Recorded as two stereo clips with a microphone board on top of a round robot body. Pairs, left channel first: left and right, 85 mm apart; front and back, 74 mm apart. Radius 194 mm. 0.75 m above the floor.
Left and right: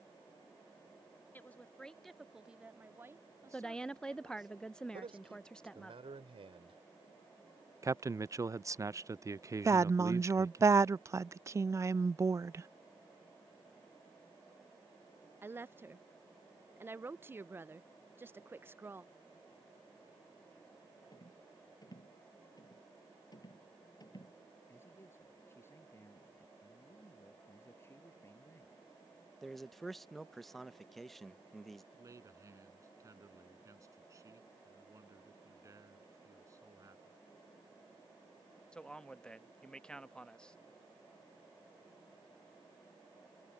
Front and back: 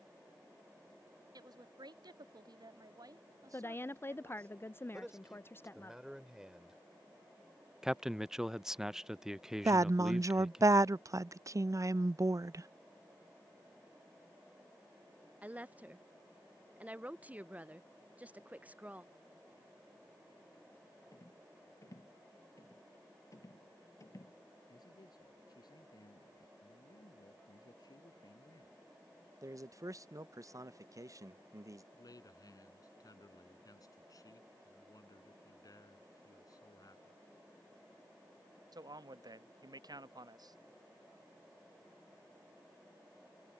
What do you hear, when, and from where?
1.3 s a woman speaking: 155° left; by 4.5 s 125° right
3.5 s a woman speaking: 15° left
4.9 s a man speaking: 95° right
7.8 s a man speaking: 100° right
9.7 s a woman speaking: 140° right
15.4 s a woman speaking: 130° right
21.1 s a rattle: 50° left
24.7 s a man speaking: 25° left
29.4 s a man speaking: 175° left
31.9 s a man speaking: 35° right
38.7 s a man speaking: 170° left